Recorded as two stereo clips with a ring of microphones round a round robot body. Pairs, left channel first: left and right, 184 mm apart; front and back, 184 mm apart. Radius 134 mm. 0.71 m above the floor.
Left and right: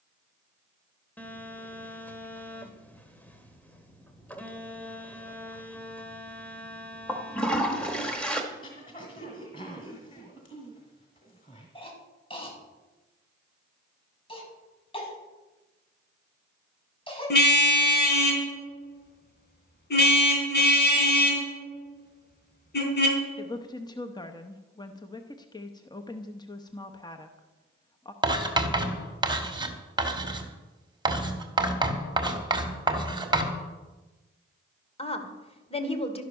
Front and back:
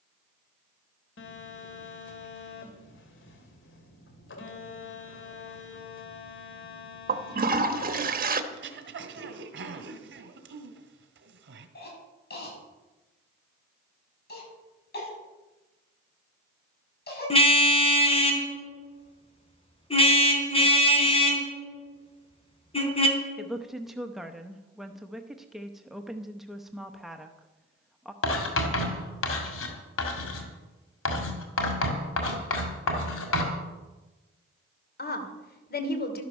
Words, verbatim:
Ouais. It looked into a garden, whence a wicket gate opened into a small paddock. Ah, then he will do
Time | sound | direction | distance
1.2 | a phone buzzing | 10° left | 2 m
7.1 | a toilet flushing | 175° left | 1.1 m
8.5 | throat clearing | 160° left | 1.5 m
11.8 | a cough | 30° left | 7 m
17.3 | a car horn | 60° left | 3.5 m
23.4 | a woman speaking | 95° left | 0.9 m
28.2 | writing | 25° right | 2 m
35.0 | a woman speaking | 35° left | 2.5 m